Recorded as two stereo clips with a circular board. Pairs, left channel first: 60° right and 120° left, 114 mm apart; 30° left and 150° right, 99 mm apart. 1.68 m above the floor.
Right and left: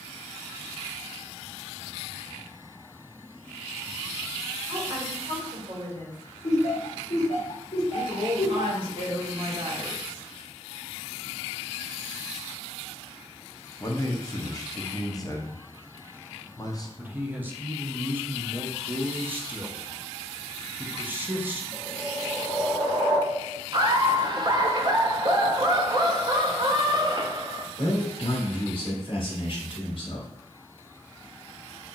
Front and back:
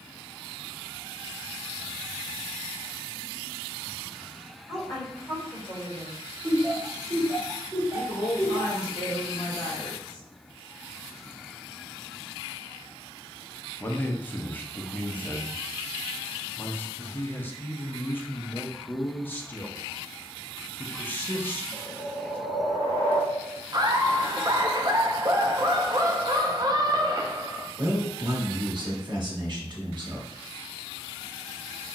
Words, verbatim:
How uncomfortable it is. Big old arms there over my body. One day it finished, the king said, Master, he has even used me more cruelly still. He persists. Well done, he said, fascination to himself.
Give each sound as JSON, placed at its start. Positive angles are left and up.
{"t": 4.7, "sound": "a woman speaking", "azimuth_deg": 90, "distance_m": 1.9}
{"t": 6.4, "sound": "laughter", "azimuth_deg": -70, "distance_m": 1.1}
{"t": 7.9, "sound": "a woman speaking", "azimuth_deg": 75, "distance_m": 1.8}
{"t": 13.8, "sound": "a man speaking", "azimuth_deg": -30, "distance_m": 0.6}
{"t": 17.0, "sound": "a man speaking", "azimuth_deg": 70, "distance_m": 0.6}
{"t": 21.7, "sound": "a whoosh", "azimuth_deg": 55, "distance_m": 1.6}
{"t": 23.7, "sound": "laughter", "azimuth_deg": 170, "distance_m": 0.6}
{"t": 27.8, "sound": "a man speaking", "azimuth_deg": -105, "distance_m": 1.3}